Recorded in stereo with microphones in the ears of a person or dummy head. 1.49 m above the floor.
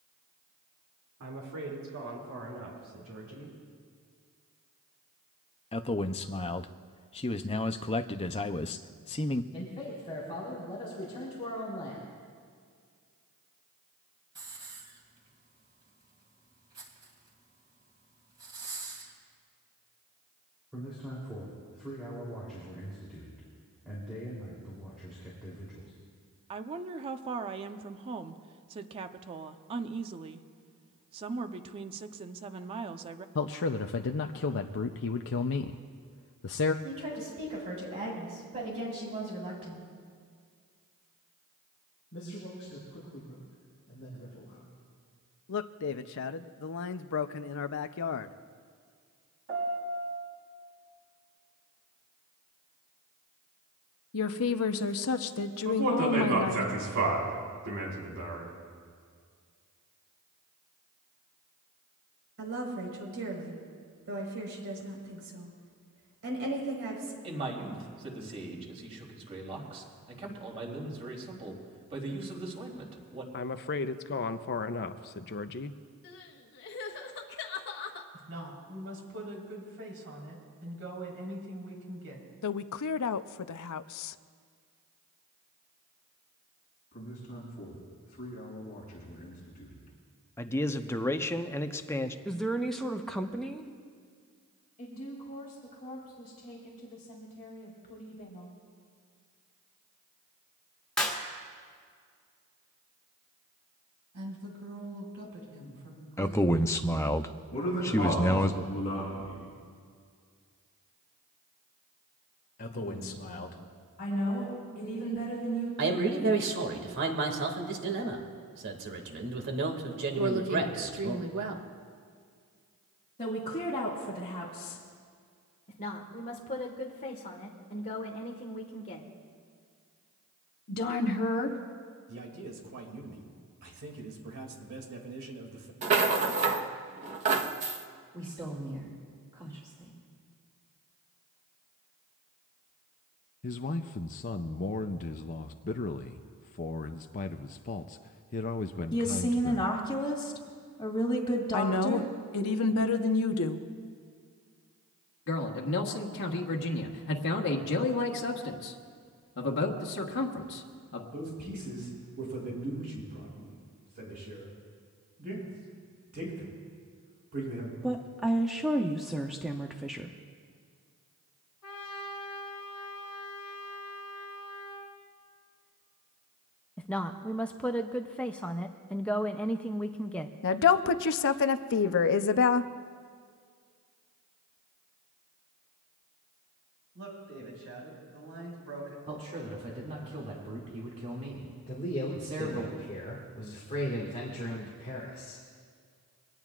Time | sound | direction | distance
1.2 | a woman speaking | 80° right | 2.5 m
5.7 | a man speaking | 25° left (ahead or behind) | 0.5 m
9.5 | a man speaking | 25° left (ahead or behind) | 4.5 m
14.3 | a hiss | 25° right (ahead or behind) | 2.5 m
20.7 | a man speaking | centre (ahead or behind) | 3 m
26.5 | a woman speaking | 25° right (ahead or behind) | 0.7 m
33.4 | a man speaking | 60° left (ahead or behind) | 0.5 m
36.8 | a woman speaking | 35° right (ahead or behind) | 6 m
42.1 | a man speaking | 35° left (ahead or behind) | 5.5 m
45.5 | a man speaking | 70° left (ahead or behind) | 0.6 m
49.5 | a piano | 50° right (ahead or behind) | 7 m
54.1 | a woman speaking | 75° left (ahead or behind) | 0.8 m
55.6 | a man speaking | 65° right (ahead or behind) | 4.5 m
62.4 | a woman speaking | 80° right | 4.5 m
67.2 | a man speaking | 30° right (ahead or behind) | 3.5 m
73.3 | a woman speaking | 50° left (ahead or behind) | 0.7 m
76.0 | crying | 55° left (ahead or behind) | 1.3 m
78.1 | a woman speaking | 65° right (ahead or behind) | 4 m
82.4 | a woman speaking | 85° left | 0.5 m
86.9 | a man speaking | 40° left (ahead or behind) | 6.5 m
90.4 | a man speaking | 10° left (ahead or behind) | 0.7 m
92.2 | a woman speaking | 5° left (ahead or behind) | 1.0 m
94.8 | a woman speaking | 40° left (ahead or behind) | 3 m
101.0 | a clap | 5° left (ahead or behind) | 2 m
104.1 | a woman speaking | 85° right | 5.5 m
106.2 | a man speaking | 10° left (ahead or behind) | 0.6 m
107.5 | a man speaking | 30° left (ahead or behind) | 7.5 m
112.6 | a man speaking | 45° left (ahead or behind) | 1.8 m
114.0 | a woman speaking | 50° left (ahead or behind) | 5.5 m
115.8 | a man speaking | 65° right (ahead or behind) | 2 m
120.2 | a woman speaking | 80° right | 1.7 m
123.2 | a woman speaking | 30° left (ahead or behind) | 2 m
125.7 | a woman speaking | 30° left (ahead or behind) | 1.5 m
130.7 | a woman speaking | 45° left (ahead or behind) | 1.0 m
132.1 | a man speaking | 65° right (ahead or behind) | 2.5 m
135.8 | a rattle | 40° right (ahead or behind) | 1.1 m
138.1 | a woman speaking | 20° right (ahead or behind) | 2.5 m
143.4 | a man speaking | 40° left (ahead or behind) | 0.5 m
148.9 | a woman speaking | 20° left (ahead or behind) | 2.0 m
151.5 | a woman speaking | 80° left | 1.0 m
155.3 | a man speaking | 60° left (ahead or behind) | 1.3 m
161.1 | a man speaking | 45° right (ahead or behind) | 6.5 m
167.8 | a woman speaking | centre (ahead or behind) | 0.6 m
171.6 | a trumpet | 85° left | 2 m
176.8 | a woman speaking | 10° left (ahead or behind) | 0.6 m
180.4 | a woman speaking | 60° left (ahead or behind) | 0.6 m
186.9 | a man speaking | 80° right | 5.5 m
189.1 | a man speaking | 35° right (ahead or behind) | 2.5 m
191.7 | a man speaking | 30° left (ahead or behind) | 1.9 m